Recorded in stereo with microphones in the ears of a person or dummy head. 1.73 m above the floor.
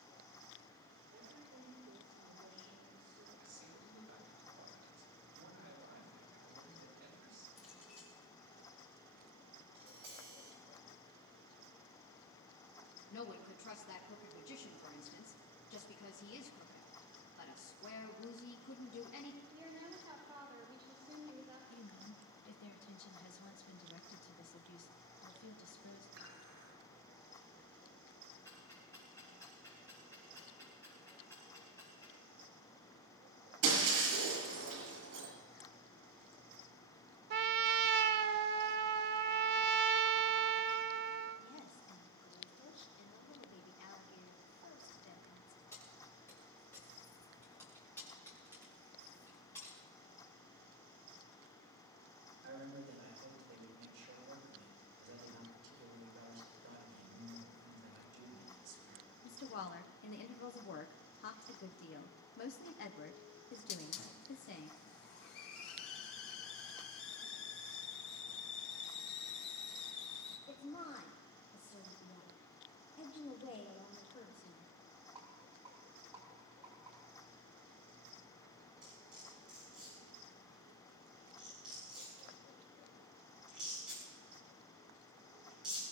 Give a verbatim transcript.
No one could trust that crooked magician, for instance, just because he is crooked. But a square woozy couldn't do anything. We are known as our father. We shall soon be without you, Mom. If their attention has once been directed to this abuse, they'll feel disposed. Mister Waller, in the intervals of work, talked a good deal, mostly of Edward, his doings, his saying. It's mine, the servant yelled, edging away along the curbstone.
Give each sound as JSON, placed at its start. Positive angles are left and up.
{"t": 1.1, "sound": "a woman speaking", "side_deg": -70, "distance_m": 6.5}
{"t": 3.4, "sound": "a man speaking", "side_deg": -60, "distance_m": 9.0}
{"t": 7.5, "sound": "a clink", "side_deg": 30, "distance_m": 2.0}
{"t": 9.7, "sound": "tapping", "side_deg": -15, "distance_m": 8.0}
{"t": 13.1, "sound": "a woman speaking", "side_deg": 80, "distance_m": 2.5}
{"t": 19.5, "sound": "a woman speaking", "side_deg": -15, "distance_m": 2.5}
{"t": 21.7, "sound": "a woman speaking", "side_deg": 60, "distance_m": 1.8}
{"t": 26.2, "sound": "dishes clattering", "side_deg": -80, "distance_m": 9.5}
{"t": 28.4, "sound": "ticking", "side_deg": 15, "distance_m": 7.5}
{"t": 33.6, "sound": "breaking glass", "side_deg": -80, "distance_m": 6.5}
{"t": 37.3, "sound": "a trumpet", "side_deg": -60, "distance_m": 0.7}
{"t": 41.4, "sound": "a woman speaking", "side_deg": 75, "distance_m": 3.0}
{"t": 45.7, "sound": "keys jangling", "side_deg": 10, "distance_m": 2.5}
{"t": 52.4, "sound": "a man speaking", "side_deg": -70, "distance_m": 9.0}
{"t": 59.2, "sound": "a woman speaking", "side_deg": 50, "distance_m": 0.8}
{"t": 63.7, "sound": "a hiss", "side_deg": 55, "distance_m": 1.8}
{"t": 70.5, "sound": "a woman speaking", "side_deg": 30, "distance_m": 1.2}
{"t": 75.2, "sound": "a rattle", "side_deg": -20, "distance_m": 5.0}
{"t": 78.8, "sound": "cutlery clinking", "side_deg": -5, "distance_m": 8.5}